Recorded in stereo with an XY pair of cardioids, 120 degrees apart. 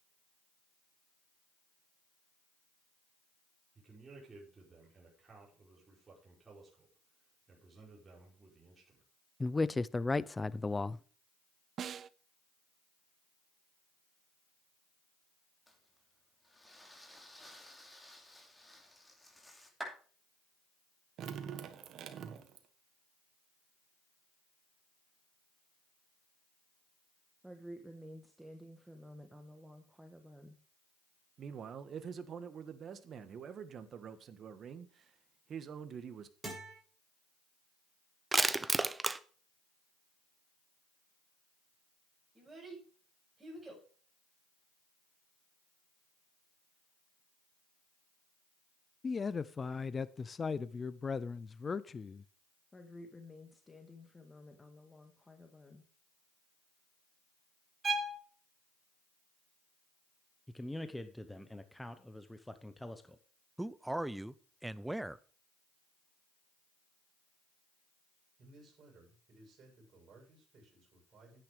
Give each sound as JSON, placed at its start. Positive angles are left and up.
{"t": 3.8, "sound": "a man speaking", "azimuth_deg": -25, "distance_m": 5.0}
{"t": 9.4, "sound": "a man speaking", "azimuth_deg": 15, "distance_m": 0.5}
{"t": 11.8, "sound": "a snare drum", "azimuth_deg": -50, "distance_m": 0.5}
{"t": 15.7, "sound": "crumpling", "azimuth_deg": 10, "distance_m": 3.5}
{"t": 19.8, "sound": "a clap", "azimuth_deg": 0, "distance_m": 8.0}
{"t": 21.2, "sound": "dripping", "azimuth_deg": -60, "distance_m": 1.5}
{"t": 27.4, "sound": "a woman speaking", "azimuth_deg": -10, "distance_m": 1.4}
{"t": 31.4, "sound": "a man speaking", "azimuth_deg": -50, "distance_m": 1.4}
{"t": 36.4, "sound": "a guitar", "azimuth_deg": -10, "distance_m": 6.5}
{"t": 38.3, "sound": "crushing", "azimuth_deg": -15, "distance_m": 0.8}
{"t": 42.4, "sound": "a child speaking", "azimuth_deg": -15, "distance_m": 7.0}
{"t": 49.0, "sound": "a man speaking", "azimuth_deg": 25, "distance_m": 0.6}
{"t": 52.7, "sound": "a woman speaking", "azimuth_deg": 15, "distance_m": 1.6}
{"t": 57.8, "sound": "a violin", "azimuth_deg": -30, "distance_m": 2.0}
{"t": 60.5, "sound": "a man speaking", "azimuth_deg": 5, "distance_m": 0.9}
{"t": 63.6, "sound": "a man speaking", "azimuth_deg": -5, "distance_m": 0.6}
{"t": 68.4, "sound": "a man speaking", "azimuth_deg": -45, "distance_m": 6.5}